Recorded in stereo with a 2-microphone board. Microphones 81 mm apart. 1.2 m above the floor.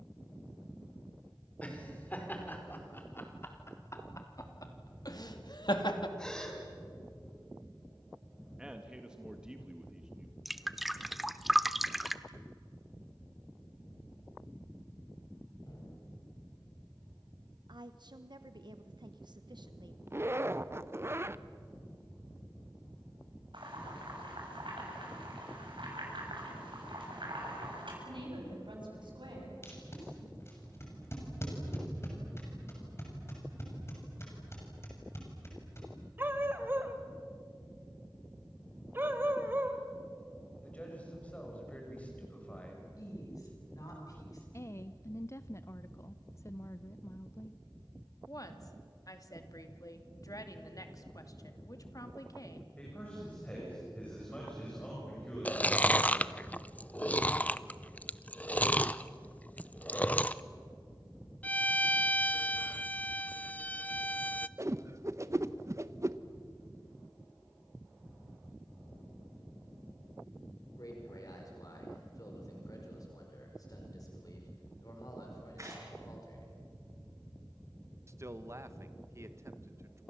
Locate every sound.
1.6 s laughter: 20° left (ahead or behind), 5.5 m; by 6.1 s 70° left (ahead or behind), 2.5 m
6.2 s a gasp: 10° left (ahead or behind), 5 m
8.6 s a man speaking: 10° right (ahead or behind), 1.6 m
10.4 s dripping: centre (ahead or behind), 0.9 m
15.6 s an explosion: 55° left (ahead or behind), 6 m
17.7 s a woman speaking: 65° right (ahead or behind), 0.9 m
20.1 s a zipper: 30° right (ahead or behind), 0.7 m
23.5 s boiling: 85° right, 7.5 m
28.1 s a woman speaking: 75° right (ahead or behind), 8.5 m
29.6 s tape being pulled: 30° left (ahead or behind), 7 m
36.2 s a dog barking: 25° right (ahead or behind), 2.5 m
40.6 s a man speaking: 15° left (ahead or behind), 6.5 m
43.0 s a woman speaking: 45° left (ahead or behind), 9 m
44.5 s a woman speaking: 35° left (ahead or behind), 0.6 m
48.3 s a woman speaking: 45° left (ahead or behind), 2.5 m
52.7 s a man speaking: 20° left (ahead or behind), 7.5 m
55.5 s chewing: 20° left (ahead or behind), 0.6 m
61.4 s a violin: 20° left (ahead or behind), 0.6 m
64.6 s a whoosh: 35° right (ahead or behind), 0.9 m
70.8 s a man speaking: 50° left (ahead or behind), 5.5 m
75.6 s tearing paper: 40° right (ahead or behind), 5 m
78.1 s a man speaking: 35° right (ahead or behind), 1.6 m